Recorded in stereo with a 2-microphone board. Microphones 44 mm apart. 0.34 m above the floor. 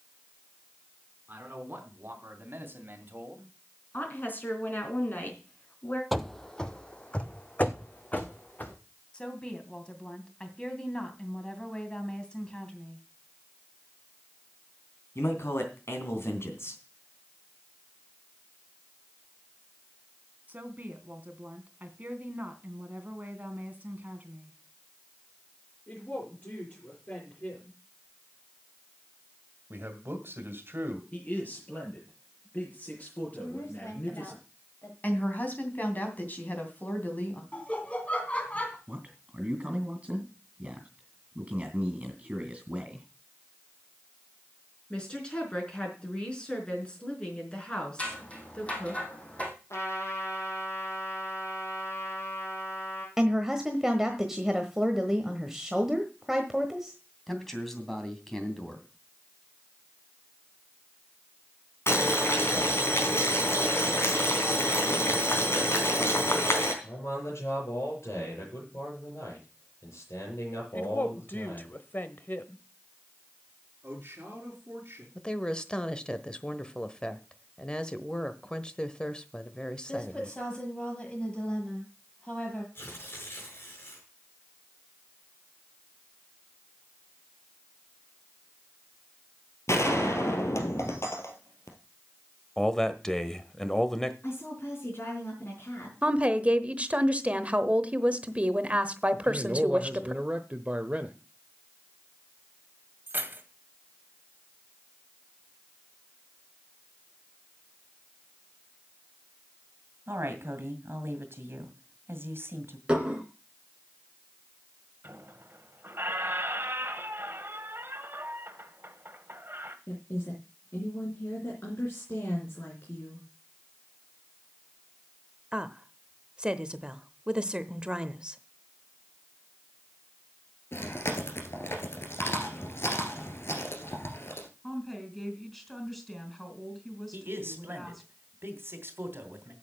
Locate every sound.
1.3 s a man speaking: 45° right (ahead or behind), 4 m
3.9 s a woman speaking: 40° left (ahead or behind), 3 m
6.1 s running footsteps: centre (ahead or behind), 0.6 m; by 8.8 s 35° left (ahead or behind), 1.9 m
9.1 s a woman speaking: 20° left (ahead or behind), 2.5 m
15.2 s a man speaking: 65° left (ahead or behind), 3 m
20.5 s a woman speaking: 35° right (ahead or behind), 2.5 m
25.9 s a woman speaking: 40° left (ahead or behind), 6 m
29.7 s a man speaking: 50° right (ahead or behind), 2.5 m
31.1 s a man speaking: 30° left (ahead or behind), 5.5 m
33.3 s a woman speaking: 80° left, 6 m
35.0 s a woman speaking: 40° left (ahead or behind), 3 m
37.5 s laughter: 30° left (ahead or behind), 2.5 m
38.9 s a man speaking: 30° right (ahead or behind), 2 m
44.9 s a woman speaking: 20° left (ahead or behind), 4.5 m
48.0 s scissors: 30° left (ahead or behind), 2.5 m
49.7 s a trumpet: 75° left (ahead or behind), 5 m
53.2 s a woman speaking: 10° right (ahead or behind), 1.3 m
57.3 s a man speaking: 5° left (ahead or behind), 2.5 m
61.9 s boiling: 65° left (ahead or behind), 3.5 m
66.8 s a man speaking: 75° left (ahead or behind), 6 m
70.7 s a woman speaking: 45° left (ahead or behind), 1.1 m
73.8 s a man speaking: 45° right (ahead or behind), 4 m
75.2 s a woman speaking: 20° left (ahead or behind), 1.1 m
79.9 s a woman speaking: 20° left (ahead or behind), 6.5 m
82.8 s tearing paper: 55° left (ahead or behind), 5.5 m
89.7 s a gunshot: 85° left, 2.0 m
92.6 s a man speaking: 10° left (ahead or behind), 1.1 m
94.2 s a woman speaking: 60° left (ahead or behind), 4.5 m
96.0 s a woman speaking: 30° right (ahead or behind), 0.9 m
99.1 s a man speaking: 25° right (ahead or behind), 0.9 m
103.1 s keys jangling: 45° right (ahead or behind), 1.4 m
110.1 s a woman speaking: 60° right (ahead or behind), 2 m
112.9 s dishes clattering: 20° right (ahead or behind), 2 m
115.0 s a squeak: 55° right (ahead or behind), 1.3 m
119.9 s a woman speaking: 55° left (ahead or behind), 3.5 m
125.5 s a woman speaking: 20° right (ahead or behind), 0.8 m
130.7 s chewing: 60° left (ahead or behind), 1.9 m
134.6 s a woman speaking: 5° left (ahead or behind), 4 m
137.1 s a man speaking: 55° right (ahead or behind), 2.5 m